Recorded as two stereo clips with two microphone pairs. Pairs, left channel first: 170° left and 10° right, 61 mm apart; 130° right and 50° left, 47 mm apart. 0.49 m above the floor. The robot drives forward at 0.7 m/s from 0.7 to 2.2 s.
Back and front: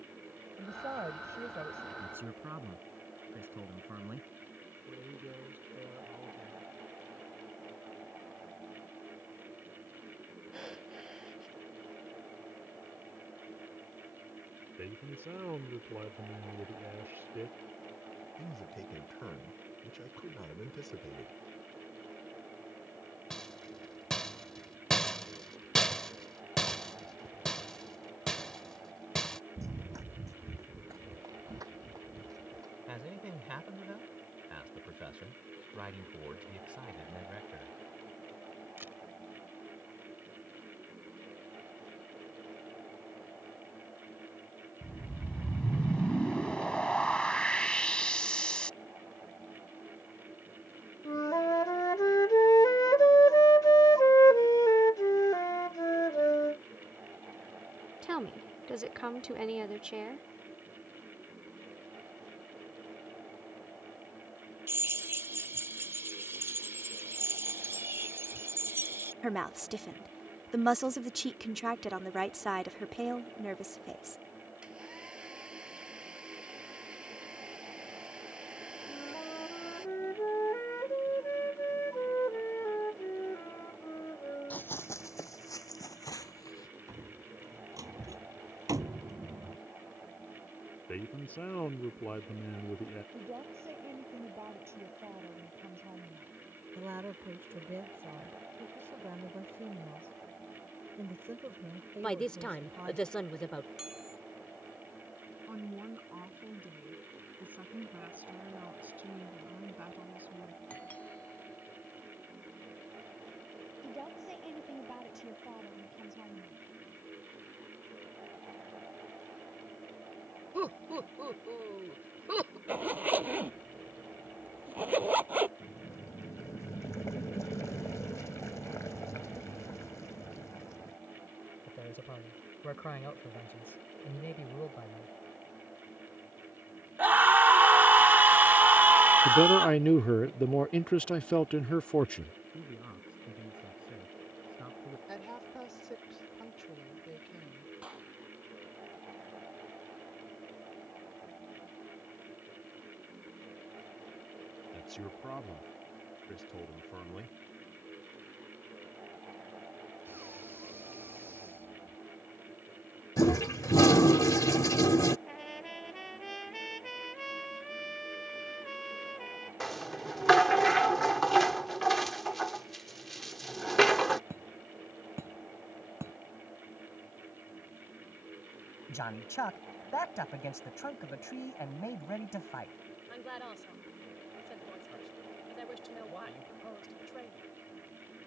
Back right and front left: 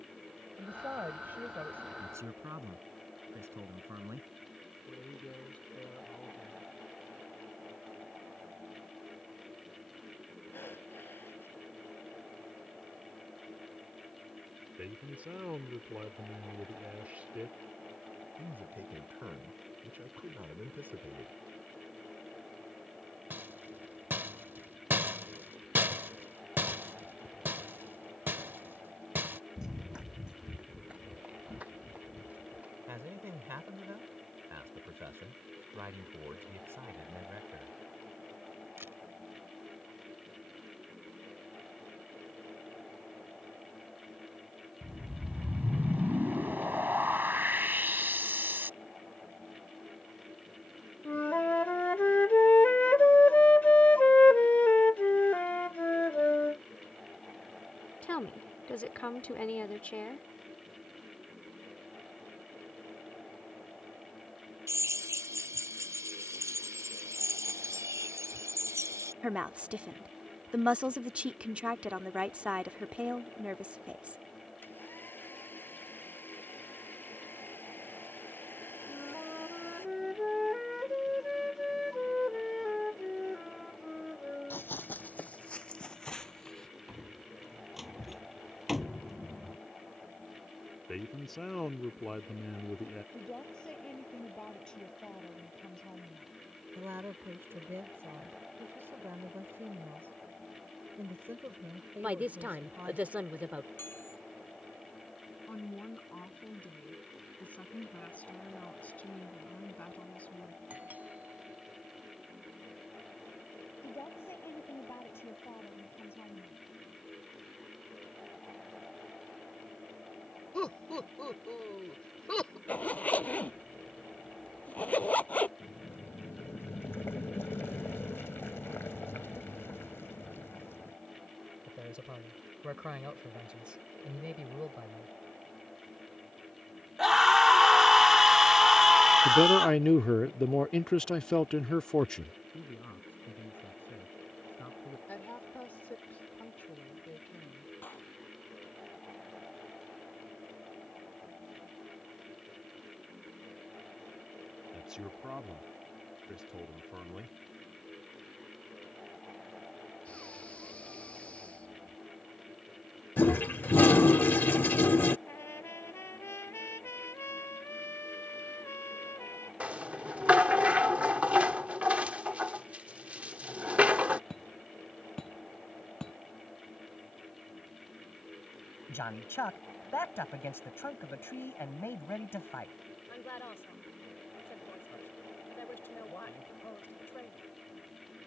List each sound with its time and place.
0.6 s a woman speaking: 15° left; by 1.9 s 20° left
2.0 s a man speaking: 40° left
4.9 s a man speaking: 70° right
10.5 s breathing: 90° right
14.8 s a man speaking: 15° left
18.4 s a man speaking: 80° left
23.3 s a rattle: 90° left
29.6 s running footsteps: 25° right; by 32.8 s 5° right
32.9 s a man speaking: 55° left
38.8 s a camera shutter: 35° left
44.8 s a whoosh: 95° left
51.0 s a flute: 175° left
58.0 s a woman speaking: 80° right
64.7 s a drill: 40° left
69.2 s a woman speaking: 70° left
74.6 s a hair dryer: 85° right
78.9 s a flute: 140° left
84.5 s running footsteps: 135° right; by 86.7 s 155° left
86.9 s a door slam: 35° right
90.9 s a man speaking: 145° left
93.1 s a woman speaking: 55° right
96.8 s a woman speaking: 30° left
102.0 s a woman speaking: 95° left
103.8 s a chime: 90° right
105.5 s a woman speaking: 70° right
110.7 s a doorbell: 100° left
113.8 s a woman speaking: 95° right
120.5 s laughter: 65° right
122.7 s a zipper: 70° right
125.6 s boiling: 160° right
131.7 s a man speaking: 115° left
137.0 s a scream: 15° right
139.2 s a man speaking: 170° right
142.5 s a man speaking: 85° right
145.1 s a woman speaking: 90° right
147.8 s a clap: 85° right
154.7 s a man speaking: 90° left
160.1 s breathing: 65° right
163.2 s a toilet flushing: 170° right
165.3 s a trumpet: 105° right
169.6 s a rattle: 85° left
174.3 s hammering: 55° right
178.9 s a man speaking: 160° right
183.1 s a woman speaking: 105° right